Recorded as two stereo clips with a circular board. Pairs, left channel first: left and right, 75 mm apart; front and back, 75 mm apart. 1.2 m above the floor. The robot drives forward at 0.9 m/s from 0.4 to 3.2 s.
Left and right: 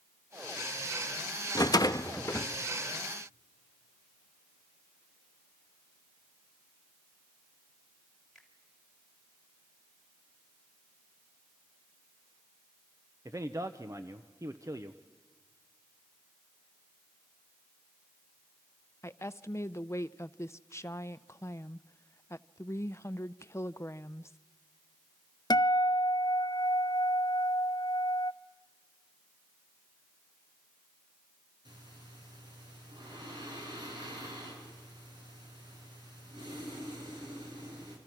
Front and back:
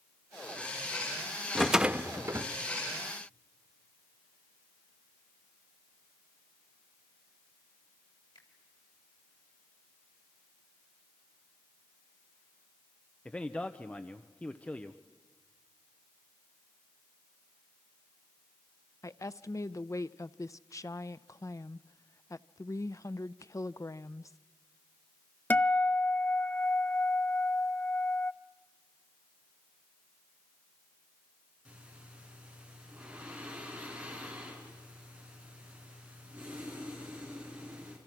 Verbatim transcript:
If any dog came on you, he would kill you. I estimated the weight of this giant clam at three hundred kilograms.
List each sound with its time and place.
1.6 s a rattle: 85° left, 0.7 m; by 2.5 s 140° left, 1.0 m
8.3 s a finger snap: 10° left, 4 m
13.2 s a man speaking: 70° right, 0.9 m
19.0 s a woman speaking: 45° left, 0.6 m
25.5 s a guitar: 70° left, 0.5 m
31.6 s breathing: 100° right, 5.5 m